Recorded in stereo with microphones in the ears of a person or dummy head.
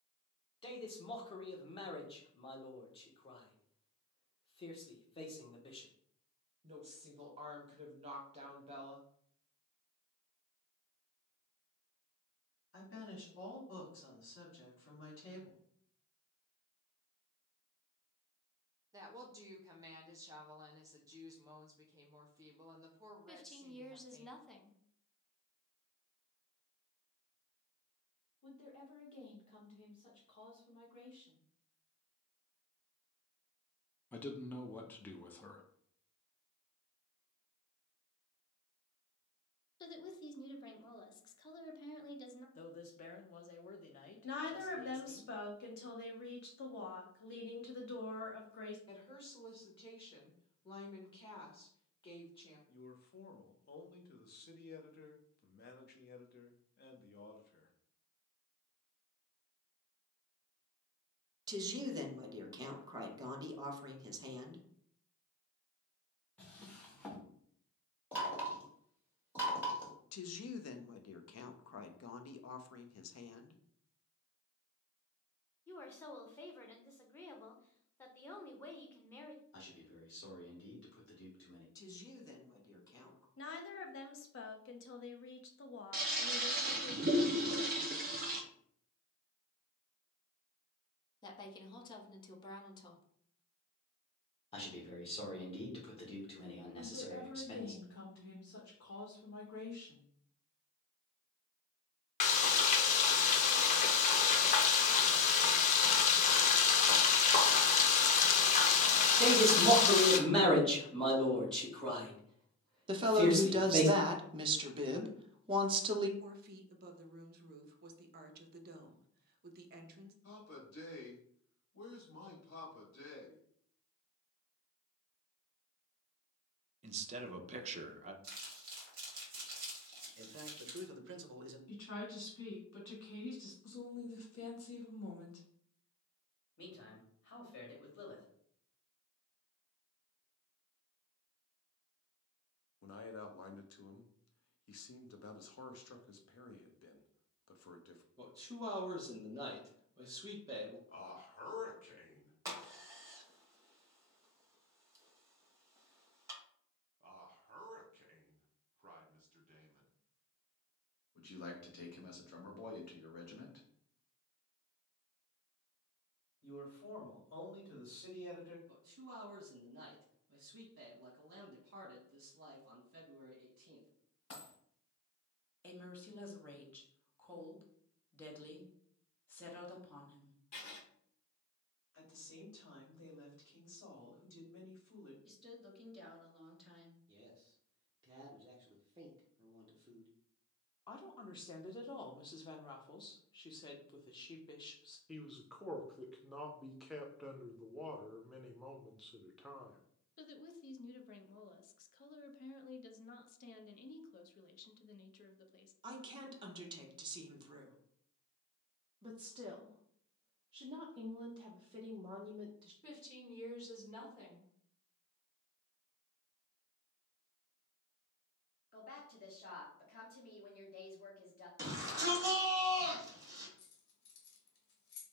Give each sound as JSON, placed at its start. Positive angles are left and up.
{"t": 0.6, "sound": "a man speaking", "side_deg": 30, "distance_m": 0.8}
{"t": 6.6, "sound": "a woman speaking", "side_deg": -25, "distance_m": 0.6}
{"t": 12.7, "sound": "a woman speaking", "side_deg": 70, "distance_m": 1.7}
{"t": 18.9, "sound": "a woman speaking", "side_deg": -15, "distance_m": 0.5}
{"t": 23.3, "sound": "a woman speaking", "side_deg": 0, "distance_m": 0.6}
{"t": 28.4, "sound": "a woman speaking", "side_deg": 40, "distance_m": 1.1}
{"t": 34.1, "sound": "a man speaking", "side_deg": 5, "distance_m": 0.5}
{"t": 39.8, "sound": "a woman speaking", "side_deg": 20, "distance_m": 0.8}
{"t": 42.5, "sound": "a man speaking", "side_deg": 45, "distance_m": 0.6}
{"t": 44.2, "sound": "a woman speaking", "side_deg": 60, "distance_m": 1.0}
{"t": 48.9, "sound": "a woman speaking", "side_deg": 30, "distance_m": 1.1}
{"t": 52.7, "sound": "a man speaking", "side_deg": 50, "distance_m": 0.6}
{"t": 61.5, "sound": "a woman speaking", "side_deg": -25, "distance_m": 0.7}
{"t": 66.4, "sound": "a drawer", "side_deg": 10, "distance_m": 0.6}
{"t": 68.1, "sound": "knocking", "side_deg": -10, "distance_m": 1.3}
{"t": 70.1, "sound": "a woman speaking", "side_deg": 75, "distance_m": 0.6}
{"t": 75.7, "sound": "a woman speaking", "side_deg": 20, "distance_m": 0.7}
{"t": 79.5, "sound": "a man speaking", "side_deg": 65, "distance_m": 1.6}
{"t": 81.8, "sound": "a woman speaking", "side_deg": 15, "distance_m": 1.3}
{"t": 83.4, "sound": "a woman speaking", "side_deg": 65, "distance_m": 0.6}
{"t": 85.9, "sound": "a toilet flushing", "side_deg": -45, "distance_m": 0.7}
{"t": 91.2, "sound": "a woman speaking", "side_deg": 20, "distance_m": 0.8}
{"t": 94.5, "sound": "a man speaking", "side_deg": 30, "distance_m": 1.0}
{"t": 96.7, "sound": "a woman speaking", "side_deg": 70, "distance_m": 1.3}
{"t": 102.2, "sound": "frying", "side_deg": 35, "distance_m": 0.8}
{"t": 109.2, "sound": "a man speaking", "side_deg": 0, "distance_m": 0.9}
{"t": 112.9, "sound": "a woman speaking", "side_deg": -35, "distance_m": 0.7}
{"t": 116.2, "sound": "a woman speaking", "side_deg": -55, "distance_m": 0.7}
{"t": 120.2, "sound": "a man speaking", "side_deg": 60, "distance_m": 1.9}
{"t": 126.8, "sound": "a man speaking", "side_deg": -40, "distance_m": 0.6}
{"t": 128.2, "sound": "crumpling", "side_deg": -50, "distance_m": 1.1}
{"t": 130.2, "sound": "a man speaking", "side_deg": -70, "distance_m": 0.7}
{"t": 131.7, "sound": "a woman speaking", "side_deg": 65, "distance_m": 2.0}
{"t": 133.6, "sound": "a woman speaking", "side_deg": 75, "distance_m": 1.3}
{"t": 136.6, "sound": "a man speaking", "side_deg": 65, "distance_m": 1.7}
{"t": 142.8, "sound": "a man speaking", "side_deg": 80, "distance_m": 0.7}
{"t": 148.2, "sound": "a man speaking", "side_deg": -25, "distance_m": 0.7}
{"t": 150.9, "sound": "a man speaking", "side_deg": 45, "distance_m": 1.6}
{"t": 152.4, "sound": "a crack", "side_deg": -20, "distance_m": 0.9}
{"t": 157.0, "sound": "a man speaking", "side_deg": -40, "distance_m": 0.7}
{"t": 161.2, "sound": "a man speaking", "side_deg": 55, "distance_m": 1.0}
{"t": 166.4, "sound": "a man speaking", "side_deg": 60, "distance_m": 1.8}
{"t": 168.7, "sound": "a man speaking", "side_deg": -75, "distance_m": 0.9}
{"t": 174.3, "sound": "a dropped coin", "side_deg": 30, "distance_m": 1.7}
{"t": 175.6, "sound": "a woman speaking", "side_deg": 5, "distance_m": 1.3}
{"t": 180.5, "sound": "writing", "side_deg": 45, "distance_m": 1.1}
{"t": 181.9, "sound": "a woman speaking", "side_deg": 65, "distance_m": 1.8}
{"t": 185.2, "sound": "a woman speaking", "side_deg": -5, "distance_m": 1.0}
{"t": 187.1, "sound": "a man speaking", "side_deg": -20, "distance_m": 0.7}
{"t": 190.9, "sound": "a woman speaking", "side_deg": 30, "distance_m": 0.6}
{"t": 195.1, "sound": "a man speaking", "side_deg": 5, "distance_m": 0.5}
{"t": 200.2, "sound": "a woman speaking", "side_deg": 45, "distance_m": 0.5}
{"t": 205.8, "sound": "a woman speaking", "side_deg": -25, "distance_m": 0.8}
{"t": 209.0, "sound": "a woman speaking", "side_deg": -30, "distance_m": 0.7}
{"t": 212.8, "sound": "a woman speaking", "side_deg": 5, "distance_m": 1.1}
{"t": 218.7, "sound": "a woman speaking", "side_deg": 45, "distance_m": 1.2}
{"t": 221.6, "sound": "a shout", "side_deg": -20, "distance_m": 1.4}
{"t": 223.6, "sound": "keys jangling", "side_deg": 75, "distance_m": 1.3}